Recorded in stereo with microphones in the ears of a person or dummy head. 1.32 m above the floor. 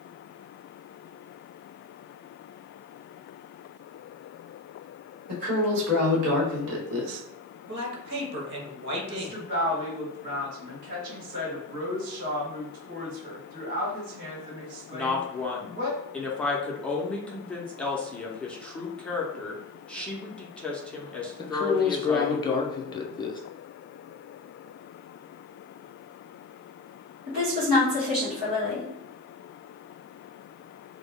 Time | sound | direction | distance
5.3 | a woman speaking | 55° right (ahead or behind) | 1.4 m
7.7 | a man speaking | 50° right (ahead or behind) | 1.2 m
9.1 | a woman speaking | 60° right (ahead or behind) | 1.5 m
14.9 | a woman speaking | 10° left (ahead or behind) | 0.5 m
21.4 | a woman speaking | 25° left (ahead or behind) | 0.6 m
27.3 | a woman speaking | 45° right (ahead or behind) | 1.2 m